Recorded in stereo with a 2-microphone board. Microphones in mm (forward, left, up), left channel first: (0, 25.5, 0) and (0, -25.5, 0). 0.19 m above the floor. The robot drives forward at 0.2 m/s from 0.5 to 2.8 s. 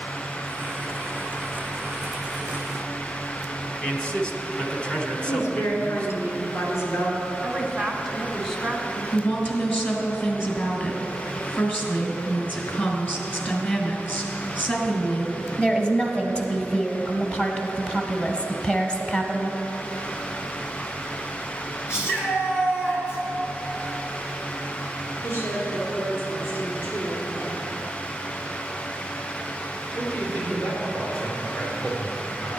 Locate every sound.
3.8 s a man speaking: 20° left (ahead or behind), 1.2 m
5.3 s a woman speaking: 65° left (ahead or behind), 2.5 m
7.4 s a woman speaking: 5° left (ahead or behind), 1.5 m
9.1 s a woman speaking: 35° left (ahead or behind), 2 m
15.6 s a woman speaking: 20° left (ahead or behind), 1.1 m
21.9 s a shout: 50° left (ahead or behind), 2.5 m
25.2 s a woman speaking: 45° left (ahead or behind), 4 m
29.9 s a man speaking: 25° left (ahead or behind), 3.5 m